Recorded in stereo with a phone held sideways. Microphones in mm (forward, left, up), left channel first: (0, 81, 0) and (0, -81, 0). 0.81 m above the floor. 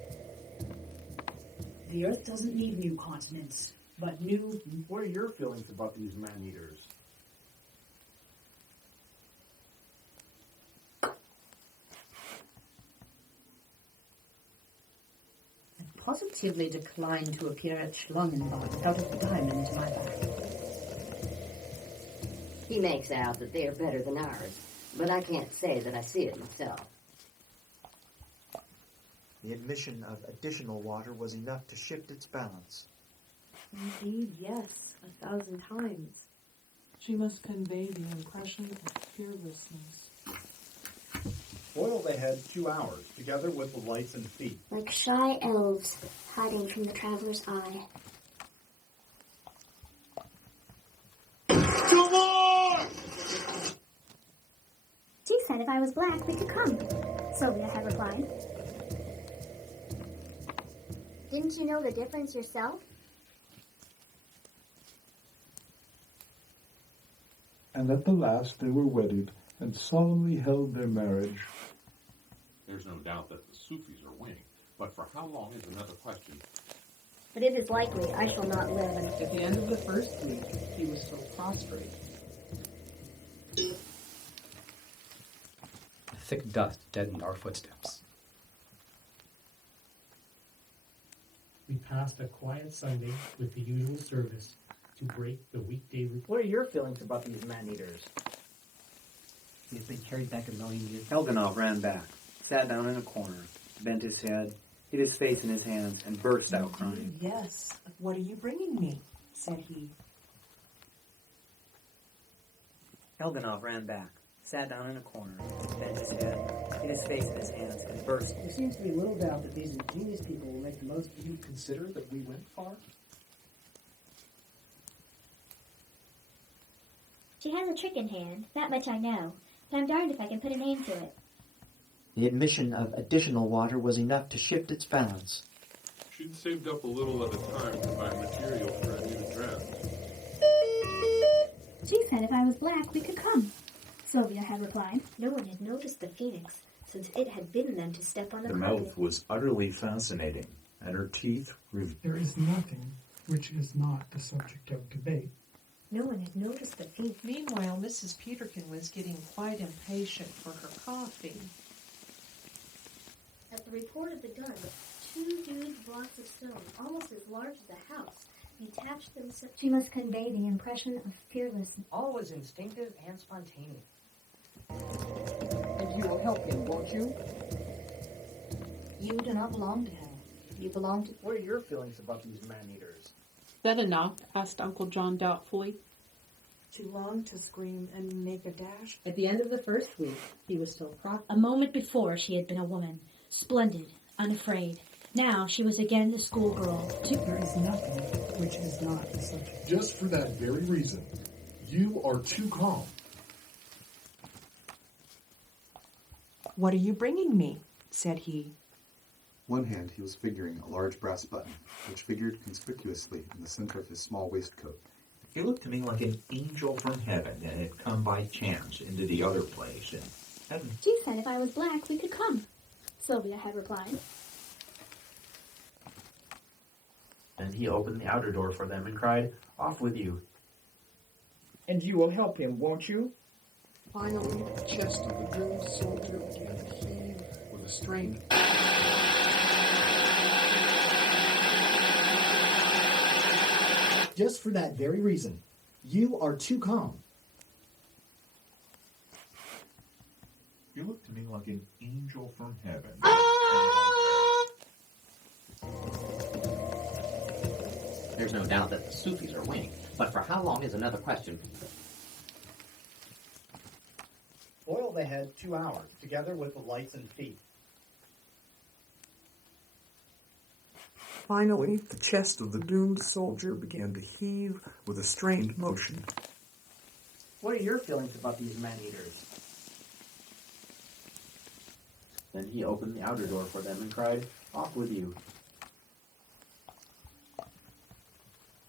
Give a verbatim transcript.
The Earth doesn't need new continents, but new... What are your feelings about these man-eaters? I positively decline to appear at Schlangenbad without a diamond in my back. He makes out that they are better than ours, but I can't say that I see it myself. The admission of additional water was enough to shift its balance. Indeed, yes, a thousand times. She must convey the impression of fearlessness. Boyle they had two hours, together with the lights and feet. Like shy elves, hiding from the traveler's eye. She said if I was black, we could come, Sylvia had replied. Didn't you know the difference yourself? And at the last they were wedded and solemnly held their marriage. There's no doubt that the Sufis are winning, but for how long is another question. But it is likely I shall not live. And at the end of the first week, he was so prostrate. Thick dust deadened our footsteps. We passed a quiet Sunday with the usual service to break the weekday routine. What are your feelings about these man-eaters? He has been carried back a million years. Elganov ran back, sat down in a corner, bent his head, hid his face in his hands, and burst out crying. Yes. What are you bringing me? Said he. Elganov ran back, sat down in a corner, bent his head, hid his face in his hands, and burst. There seems to be little doubt that these ingenious people will make the most. Do you consider that we went far? She has a trick in hand, that much I know, but I'm darned if I can put a name to it. The admission of additional water was enough to shift its balance. She'd saved up a little at a time to buy material for a new dress. She said if I was black, we could come, Sylvia had replied. No one had noticed the phoenix, since it had bidden them to step on the, the carpet. The mouth was utterly fascinating, and her teeth were... There is nothing which is not the subject of debate. No one had noticed the phoenix. Meanwhile, Missus Peterkin was getting quite impatient for her coffee. At the report of the gun, two huge blocks of stone, almost as large as a house, detached themselves. She must convey the impression of fearlessness. All was instinctive and spontaneous. And you will help him, won't you? You do not belong to him. You belong to... What are your feelings about these man-eaters? Is that enough? Asked Uncle John doubtfully. She longed to scream and make a dash. At the end of the first week, he was still prostrate. A moment before, she had been a woman, splendid, unafraid. Now she was again the schoolgirl. There is nothing which is not the subject. Just for that very reason, you are too calm. What are you bringing me? Said he. One hand he was figuring a large brass button, which figured conspicuously in the center of his small waistcoat. It looked to me like an angel from heaven that had come by chance into the other place. And hadn't... She said if I was black, we could come, Sylvia had replied. And he opened the outer door for them and cried, "Off with you." And you will help him, won't you? Finally, the chest of the doomed soldier began to heave with a strength. Just for that very reason, you are too calm. You look to me like an angel from heaven. Ah! There's no doubt that the Sufis are winning, but for how long is another question. Boyle they had two hours, together with the lights and feet. Finally, the chest of the doomed soldier began to heave with a strained motion. What are your feelings about these man-eaters? Then he opened the outer door for them and cried, "Off with you."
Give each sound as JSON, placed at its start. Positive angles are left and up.
{"t": 1.9, "sound": "a woman speaking", "side_deg": -45, "distance_m": 1.4}
{"t": 4.9, "sound": "a man speaking", "side_deg": -35, "distance_m": 1.5}
{"t": 11.0, "sound": "a clap", "side_deg": -55, "distance_m": 1.2}
{"t": 15.8, "sound": "a woman speaking", "side_deg": -60, "distance_m": 0.9}
{"t": 22.7, "sound": "a woman speaking", "side_deg": -65, "distance_m": 1.6}
{"t": 29.4, "sound": "a man speaking", "side_deg": -20, "distance_m": 0.6}
{"t": 33.7, "sound": "a woman speaking", "side_deg": 10, "distance_m": 0.7}
{"t": 37.0, "sound": "a woman speaking", "side_deg": 35, "distance_m": 0.7}
{"t": 40.3, "sound": "tearing paper", "side_deg": -25, "distance_m": 0.9}
{"t": 41.8, "sound": "a man speaking", "side_deg": 20, "distance_m": 0.7}
{"t": 44.7, "sound": "a woman speaking", "side_deg": -60, "distance_m": 1.4}
{"t": 51.5, "sound": "a shout", "side_deg": -55, "distance_m": 1.4}
{"t": 55.3, "sound": "a woman speaking", "side_deg": -15, "distance_m": 0.5}
{"t": 61.3, "sound": "a woman speaking", "side_deg": -25, "distance_m": 0.6}
{"t": 67.7, "sound": "a man speaking", "side_deg": 15, "distance_m": 0.7}
{"t": 72.7, "sound": "a man speaking", "side_deg": -35, "distance_m": 0.6}
{"t": 77.3, "sound": "a woman speaking", "side_deg": -10, "distance_m": 0.7}
{"t": 79.2, "sound": "a woman speaking", "side_deg": -30, "distance_m": 1.0}
{"t": 83.6, "sound": "a cowbell", "side_deg": -70, "distance_m": 0.9}
{"t": 86.1, "sound": "a man speaking", "side_deg": 0, "distance_m": 0.7}
{"t": 91.7, "sound": "a man speaking", "side_deg": -70, "distance_m": 1.7}
{"t": 96.3, "sound": "a man speaking", "side_deg": -10, "distance_m": 0.7}
{"t": 99.7, "sound": "a man speaking", "side_deg": -10, "distance_m": 0.7}
{"t": 101.1, "sound": "a man speaking", "side_deg": -10, "distance_m": 0.7}
{"t": 106.5, "sound": "a woman speaking", "side_deg": -55, "distance_m": 1.7}
{"t": 108.0, "sound": "a woman speaking", "side_deg": -40, "distance_m": 1.5}
{"t": 113.2, "sound": "a man speaking", "side_deg": 15, "distance_m": 0.6}
{"t": 118.4, "sound": "a man speaking", "side_deg": -55, "distance_m": 0.7}
{"t": 121.2, "sound": "a man speaking", "side_deg": 0, "distance_m": 1.2}
{"t": 127.4, "sound": "a woman speaking", "side_deg": -35, "distance_m": 0.9}
{"t": 132.2, "sound": "a man speaking", "side_deg": 25, "distance_m": 0.6}
{"t": 136.1, "sound": "a man speaking", "side_deg": 5, "distance_m": 1.1}
{"t": 140.4, "sound": "a doorbell", "side_deg": 10, "distance_m": 1.5}
{"t": 141.9, "sound": "a woman speaking", "side_deg": 55, "distance_m": 0.8}
{"t": 145.2, "sound": "a woman speaking", "side_deg": -50, "distance_m": 1.3}
{"t": 148.4, "sound": "a man speaking", "side_deg": 15, "distance_m": 0.7}
{"t": 152.0, "sound": "a man speaking", "side_deg": -60, "distance_m": 1.9}
{"t": 155.9, "sound": "a woman speaking", "side_deg": -60, "distance_m": 1.2}
{"t": 157.2, "sound": "a woman speaking", "side_deg": -5, "distance_m": 0.9}
{"t": 163.5, "sound": "a woman speaking", "side_deg": -50, "distance_m": 1.4}
{"t": 169.6, "sound": "a woman speaking", "side_deg": -60, "distance_m": 2.0}
{"t": 171.9, "sound": "a man speaking", "side_deg": -70, "distance_m": 1.6}
{"t": 175.8, "sound": "a woman speaking", "side_deg": 20, "distance_m": 0.6}
{"t": 179.0, "sound": "a woman speaking", "side_deg": -60, "distance_m": 1.2}
{"t": 181.2, "sound": "a man speaking", "side_deg": -20, "distance_m": 0.9}
{"t": 183.6, "sound": "a woman speaking", "side_deg": -35, "distance_m": 0.5}
{"t": 186.7, "sound": "a woman speaking", "side_deg": 20, "distance_m": 0.8}
{"t": 189.1, "sound": "a woman speaking", "side_deg": -40, "distance_m": 1.7}
{"t": 191.3, "sound": "a woman speaking", "side_deg": -35, "distance_m": 0.7}
{"t": 197.2, "sound": "a man speaking", "side_deg": -45, "distance_m": 1.8}
{"t": 199.7, "sound": "a man speaking", "side_deg": -60, "distance_m": 1.2}
{"t": 206.6, "sound": "a woman speaking", "side_deg": 5, "distance_m": 0.5}
{"t": 209.5, "sound": "a man speaking", "side_deg": 20, "distance_m": 0.7}
{"t": 215.3, "sound": "a man speaking", "side_deg": -45, "distance_m": 1.4}
{"t": 220.8, "sound": "a woman speaking", "side_deg": 30, "distance_m": 0.5}
{"t": 227.4, "sound": "a man speaking", "side_deg": -10, "distance_m": 1.2}
{"t": 231.7, "sound": "a woman speaking", "side_deg": -55, "distance_m": 0.7}
{"t": 233.9, "sound": "a man speaking", "side_deg": -30, "distance_m": 0.7}
{"t": 238.3, "sound": "boiling", "side_deg": 30, "distance_m": 0.6}
{"t": 244.2, "sound": "a man speaking", "side_deg": 0, "distance_m": 0.8}
{"t": 250.8, "sound": "a man speaking", "side_deg": -40, "distance_m": 1.8}
{"t": 253.0, "sound": "a scream", "side_deg": -25, "distance_m": 0.8}
{"t": 258.2, "sound": "a man speaking", "side_deg": -30, "distance_m": 1.0}
{"t": 264.7, "sound": "a man speaking", "side_deg": -50, "distance_m": 1.6}
{"t": 271.3, "sound": "a man speaking", "side_deg": -15, "distance_m": 0.5}
{"t": 277.4, "sound": "a man speaking", "side_deg": 15, "distance_m": 0.9}
{"t": 282.3, "sound": "a man speaking", "side_deg": -40, "distance_m": 0.8}